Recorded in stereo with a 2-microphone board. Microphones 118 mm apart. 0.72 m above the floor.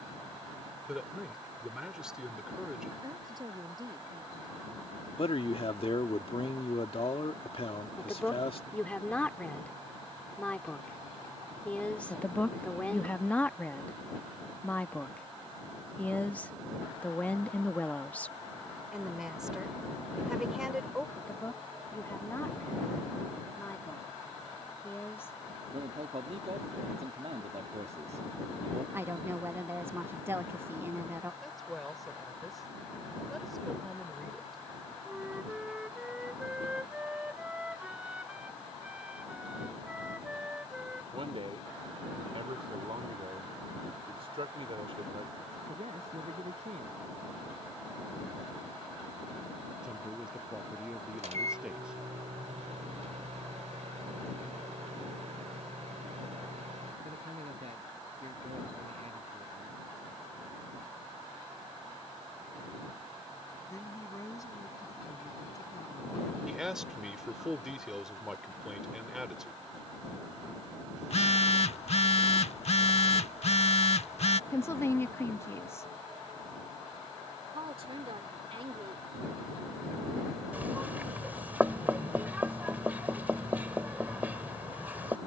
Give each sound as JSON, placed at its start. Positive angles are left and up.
{"t": 0.9, "sound": "a man speaking", "side_deg": -5}
{"t": 3.0, "sound": "a woman speaking", "side_deg": -35}
{"t": 5.2, "sound": "a man speaking", "side_deg": 50}
{"t": 8.0, "sound": "a woman speaking", "side_deg": 10}
{"t": 12.1, "sound": "a woman speaking", "side_deg": 15}
{"t": 18.9, "sound": "a woman speaking", "side_deg": -5}
{"t": 21.2, "sound": "a woman speaking", "side_deg": 20}
{"t": 25.7, "sound": "a man speaking", "side_deg": -60}
{"t": 28.9, "sound": "a woman speaking", "side_deg": -20}
{"t": 31.4, "sound": "a woman speaking", "side_deg": 0}
{"t": 35.0, "sound": "a flute", "side_deg": -10}
{"t": 41.1, "sound": "a man speaking", "side_deg": -50}
{"t": 45.7, "sound": "a man speaking", "side_deg": -70}
{"t": 49.8, "sound": "a man speaking", "side_deg": -5}
{"t": 51.2, "sound": "a microwave", "side_deg": -75}
{"t": 57.0, "sound": "a man speaking", "side_deg": -60}
{"t": 63.7, "sound": "a woman speaking", "side_deg": 30}
{"t": 66.4, "sound": "a man speaking", "side_deg": -5}
{"t": 71.0, "sound": "a phone buzzing", "side_deg": 60}
{"t": 74.5, "sound": "a woman speaking", "side_deg": 20}
{"t": 77.5, "sound": "a woman speaking", "side_deg": -50}
{"t": 80.5, "sound": "knocking", "side_deg": -15}